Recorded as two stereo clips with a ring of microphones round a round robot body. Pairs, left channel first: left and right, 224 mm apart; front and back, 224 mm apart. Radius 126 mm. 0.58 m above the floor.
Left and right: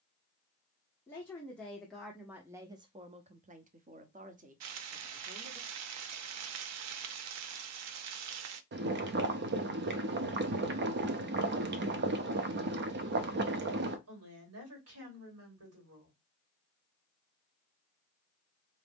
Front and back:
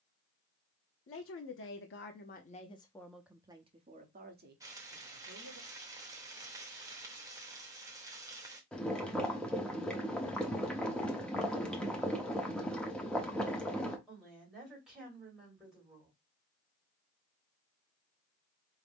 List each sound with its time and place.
1.1 s a woman speaking: 10° left, 1.1 m; by 5.6 s 145° right, 1.5 m
4.6 s frying: 100° right, 0.6 m
8.7 s boiling: 85° right, 0.7 m
14.1 s a woman speaking: 90° right, 3 m